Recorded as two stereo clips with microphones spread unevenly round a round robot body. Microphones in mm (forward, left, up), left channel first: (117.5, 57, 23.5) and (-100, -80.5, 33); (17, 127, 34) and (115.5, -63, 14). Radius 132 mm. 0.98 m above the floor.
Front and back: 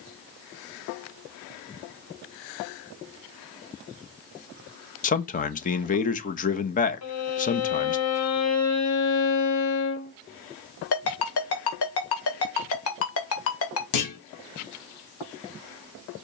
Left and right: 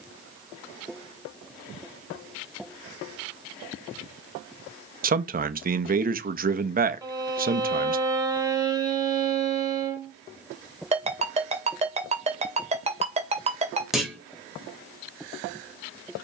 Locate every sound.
5.0 s a man speaking: 25° right, 1.2 m
7.0 s a violin: 10° left, 4 m
10.9 s a ringtone: straight ahead, 2.5 m
13.9 s a clunk: 25° left, 4 m